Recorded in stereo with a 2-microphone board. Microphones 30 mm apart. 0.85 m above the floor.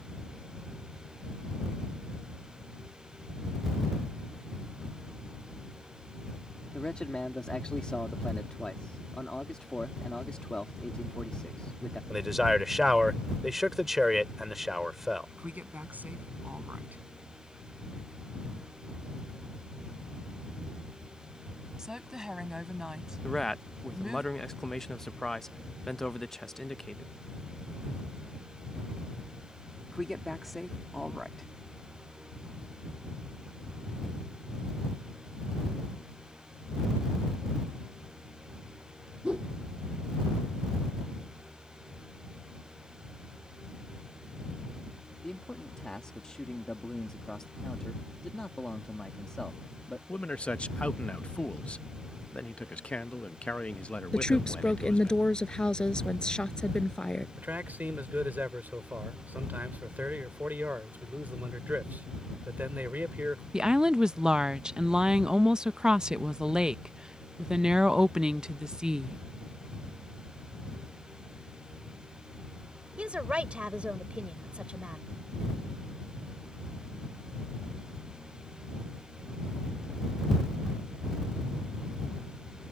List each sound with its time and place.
6.7 s a man speaking: 35° left (ahead or behind)
12.1 s a man speaking: 10° right (ahead or behind)
15.4 s a woman speaking: 70° right (ahead or behind)
21.8 s a woman speaking: 20° right (ahead or behind)
23.2 s a man speaking: 15° left (ahead or behind)
29.9 s a woman speaking: centre (ahead or behind)
39.2 s a whoosh: 30° right (ahead or behind)
45.2 s a man speaking: 25° left (ahead or behind)
50.1 s a man speaking: 40° left (ahead or behind)
54.1 s a woman speaking: 30° left (ahead or behind)
57.4 s a man speaking: 80° right
63.5 s a woman speaking: 25° right (ahead or behind)
73.0 s a woman speaking: 40° right (ahead or behind)